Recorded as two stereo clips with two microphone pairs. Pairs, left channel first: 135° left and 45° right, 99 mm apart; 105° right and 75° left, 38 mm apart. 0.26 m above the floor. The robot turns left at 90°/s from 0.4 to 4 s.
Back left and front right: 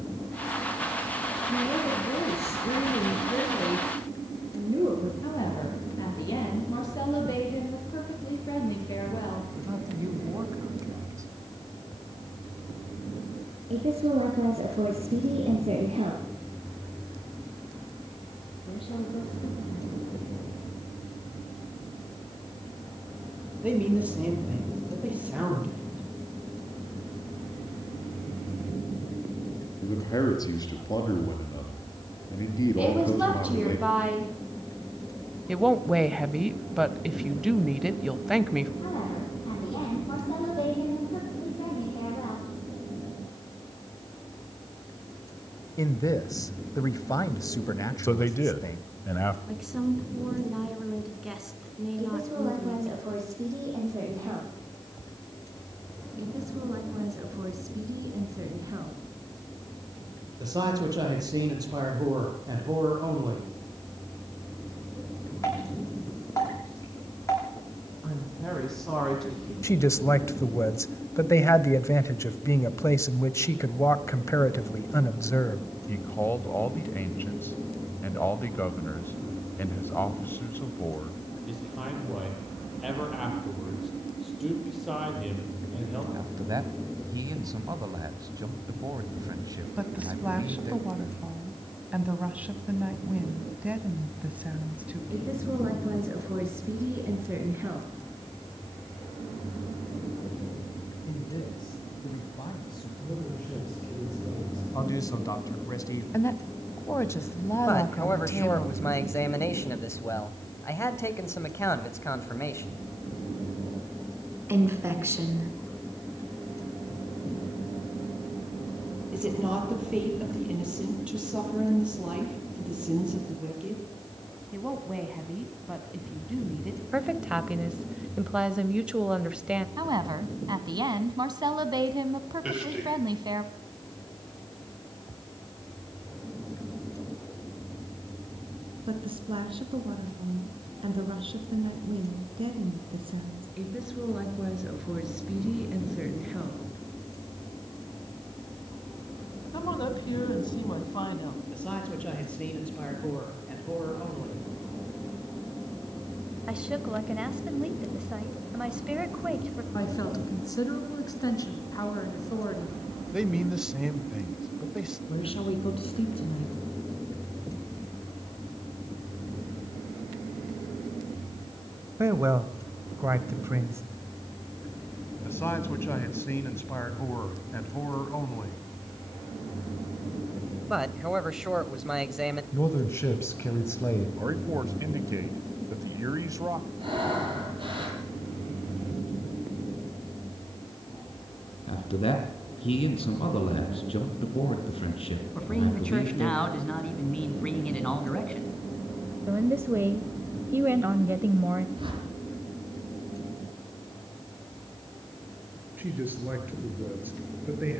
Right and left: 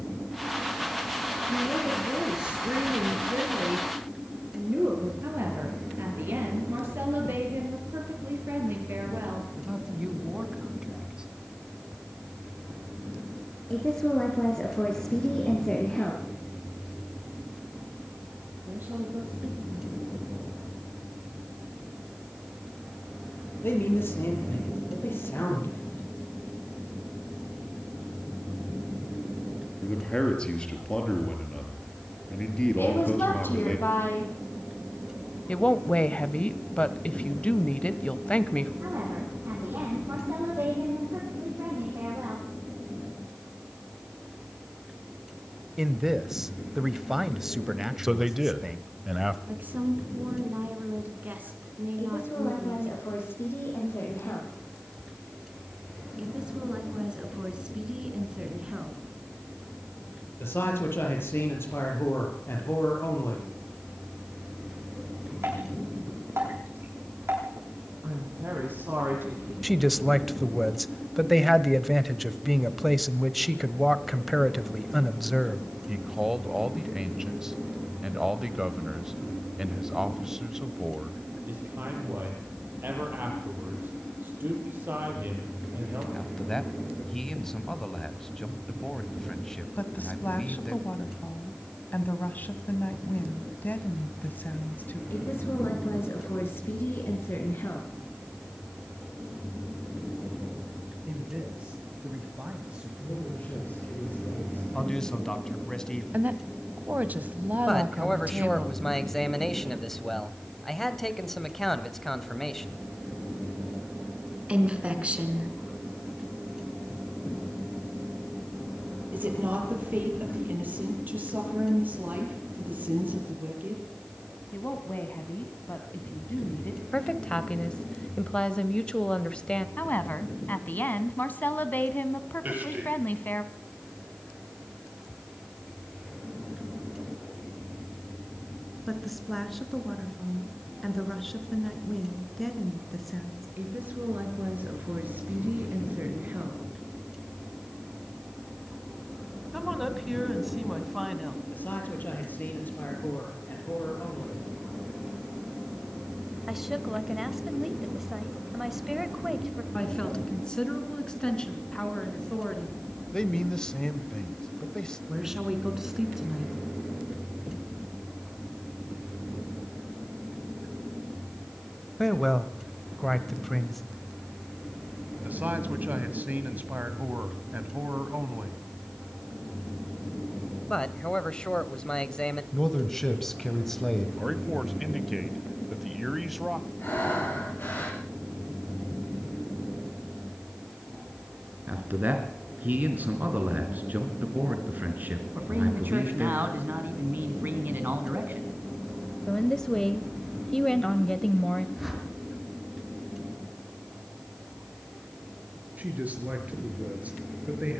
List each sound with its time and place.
1.5 s a woman speaking: 125° right, 4.5 m; by 5.1 s 10° left, 4.5 m
5.2 s a woman speaking: 80° left, 5.5 m
9.6 s a man speaking: 10° left, 3 m
13.7 s a woman speaking: 35° right, 4 m
18.7 s a woman speaking: 100° left, 4 m
23.6 s a man speaking: 120° right, 7.5 m
29.8 s a man speaking: 170° right, 4.5 m
32.8 s a woman speaking: 120° right, 7.5 m
35.5 s a woman speaking: 120° right, 1.1 m
38.8 s a woman speaking: 95° left, 8 m
45.8 s a man speaking: 145° left, 1.1 m
48.0 s a man speaking: 140° left, 1.2 m
49.5 s a woman speaking: 40° left, 3 m
52.0 s a woman speaking: 105° right, 10 m
56.2 s a woman speaking: 10° left, 4 m
60.4 s a man speaking: 95° right, 6.5 m
65.4 s dripping: 75° left, 9.5 m
68.0 s a woman speaking: 50° left, 9.5 m
69.6 s a man speaking: 165° left, 1.0 m
75.9 s a man speaking: 120° left, 0.9 m
81.5 s a man speaking: 45° left, 8 m
86.1 s a man speaking: 35° right, 1.7 m
89.8 s a woman speaking: 115° right, 2 m
95.1 s a woman speaking: 110° right, 4.5 m
101.0 s a man speaking: 115° left, 2 m
103.0 s a man speaking: 140° right, 6.5 m
104.7 s a man speaking: 175° right, 2.5 m
106.1 s a woman speaking: 80° left, 1.4 m
107.7 s a man speaking: straight behind, 1.5 m
114.5 s a woman speaking: 20° left, 4 m
119.1 s a woman speaking: 35° left, 8.5 m
124.5 s a woman speaking: 125° right, 1.9 m
126.9 s a woman speaking: 105° right, 1.3 m
129.8 s a woman speaking: 80° right, 1.7 m
132.4 s a man speaking: 35° left, 9.5 m
138.9 s a woman speaking: 15° right, 3 m
143.6 s a woman speaking: 40° left, 4.5 m
149.5 s a woman speaking: 160° left, 2 m
151.5 s a man speaking: 145° right, 6 m
156.5 s a woman speaking: 5° left, 1.5 m
159.7 s a woman speaking: 170° right, 3.5 m
163.1 s a man speaking: 105° right, 1.0 m
165.1 s a woman speaking: 155° left, 3.5 m
172.0 s a man speaking: 25° right, 1.2 m
175.2 s a man speaking: 75° left, 2 m
180.7 s a man speaking: 115° right, 1.0 m
182.5 s a man speaking: 175° right, 1.7 m
184.2 s a man speaking: 10° right, 1.2 m
186.8 s breathing: 80° right, 7 m
191.7 s a man speaking: 115° left, 3 m
195.3 s a man speaking: 55° left, 3 m
199.3 s a woman speaking: 55° right, 1.0 m
201.8 s a whoosh: 10° right, 6 m
205.8 s a man speaking: 25° left, 4 m